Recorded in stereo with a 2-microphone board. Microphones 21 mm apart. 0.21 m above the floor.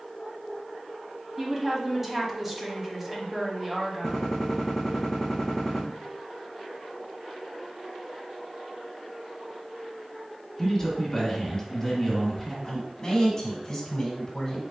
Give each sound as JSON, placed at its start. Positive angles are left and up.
{"t": 1.4, "sound": "a woman speaking", "side_deg": -10, "distance_m": 1.1}
{"t": 4.0, "sound": "a gunshot", "side_deg": 15, "distance_m": 2.0}
{"t": 10.6, "sound": "a man speaking", "side_deg": 25, "distance_m": 2.0}
{"t": 12.6, "sound": "a man speaking", "side_deg": 35, "distance_m": 1.8}